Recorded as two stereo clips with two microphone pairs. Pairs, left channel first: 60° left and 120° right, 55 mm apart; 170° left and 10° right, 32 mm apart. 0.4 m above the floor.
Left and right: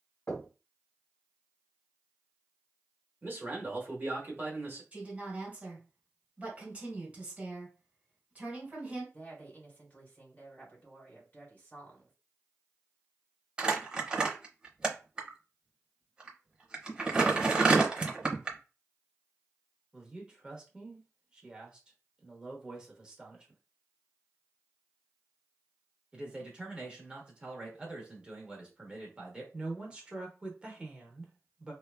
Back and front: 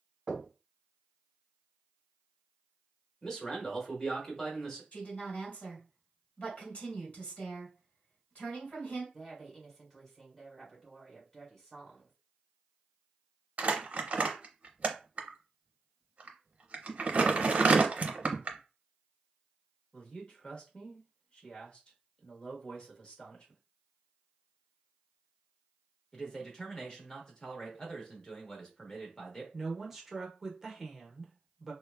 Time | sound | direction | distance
0.3 | knocking | 15° left | 1.4 m
3.2 | a man speaking | 135° right | 1.1 m
4.9 | a woman speaking | 170° right | 1.7 m
9.1 | a woman speaking | 85° left | 1.7 m
13.6 | crumpling | 50° right | 0.6 m
19.9 | a man speaking | straight behind | 0.9 m
26.1 | a man speaking | 155° right | 1.0 m
29.5 | a woman speaking | 75° right | 0.8 m